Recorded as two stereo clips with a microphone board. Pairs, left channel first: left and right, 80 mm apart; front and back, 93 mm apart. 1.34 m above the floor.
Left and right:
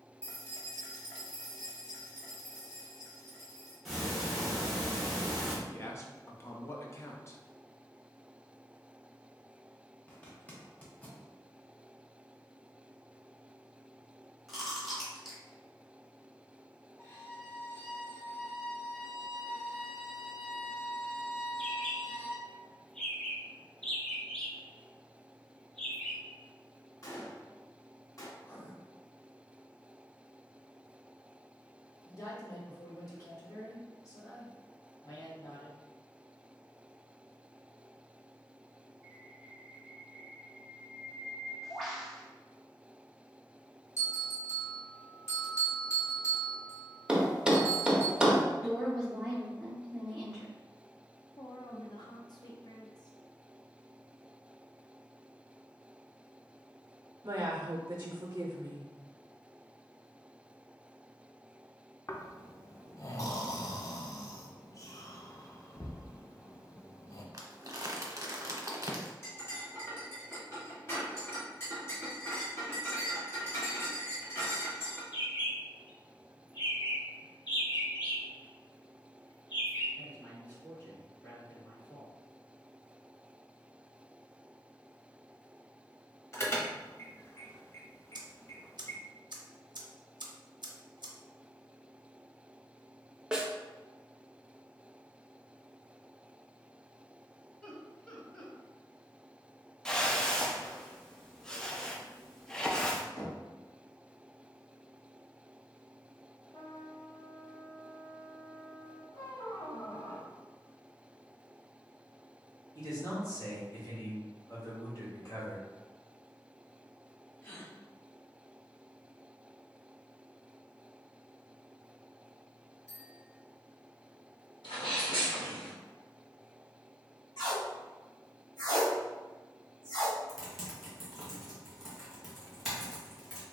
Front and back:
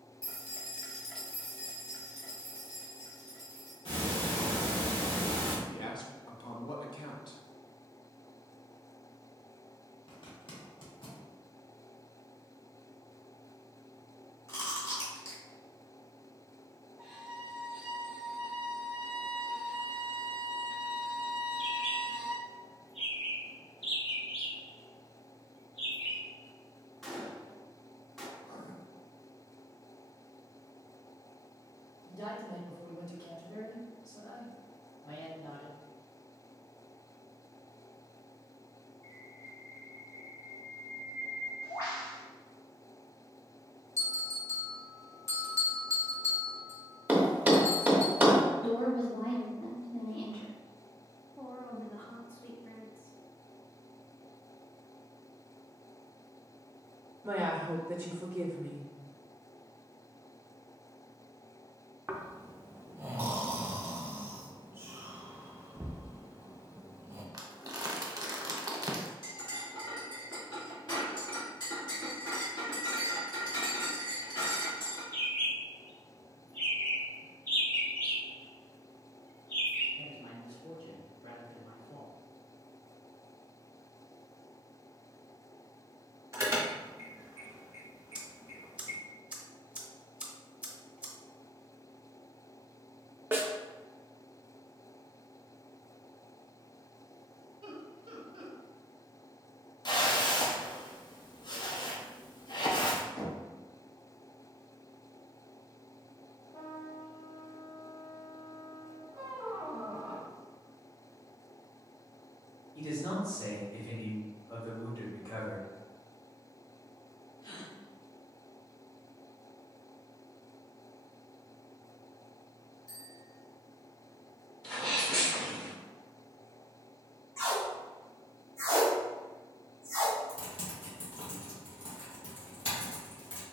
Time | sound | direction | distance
0.2 | keys jangling | 140° left | 1.0 m
3.9 | ticking | 5° left | 1.2 m
5.7 | a man speaking | 35° left | 0.7 m
10.1 | a zipper | 20° left | 0.9 m
14.5 | chewing | straight ahead | 1.3 m
17.0 | a violin | 100° left | 1.2 m
21.6 | a bird | 10° left | 0.8 m
27.0 | a gunshot | 85° left | 0.9 m
28.4 | writing | 25° left | 0.7 m
32.1 | a man speaking | 45° left | 1.6 m
39.0 | a bird | 5° left | 1.4 m
44.0 | a bell | 45° left | 1.2 m
47.1 | a thud | 150° right | 0.7 m
48.5 | a woman speaking | 5° right | 0.7 m
51.4 | a woman speaking | 65° left | 0.6 m
57.2 | a woman speaking | 115° right | 0.6 m
62.1 | snoring | 120° left | 0.5 m
67.3 | crumpling | 130° right | 0.7 m
69.2 | cutlery clinking | 35° left | 1.6 m
75.1 | a bird | 65° left | 1.3 m
80.0 | a man speaking | 30° left | 1.9 m
86.3 | an alarm | 130° left | 0.9 m
88.2 | ticking | 105° right | 0.6 m
93.3 | a snare drum | 160° right | 0.6 m
97.6 | laughter | 165° left | 0.6 m
99.8 | a whoosh | 10° left | 0.5 m
103.2 | knocking | 50° left | 1.3 m
106.5 | a trumpet | 25° left | 1.7 m
109.1 | a squeak | 130° left | 1.0 m
112.8 | a man speaking | 45° left | 1.4 m
117.4 | a gasp | 30° left | 0.9 m
122.9 | a bell | 35° left | 1.5 m
124.6 | a sneeze | 80° left | 1.1 m
127.4 | tape being pulled | 60° left | 1.1 m
130.3 | typing on a keyboard | straight ahead | 1.7 m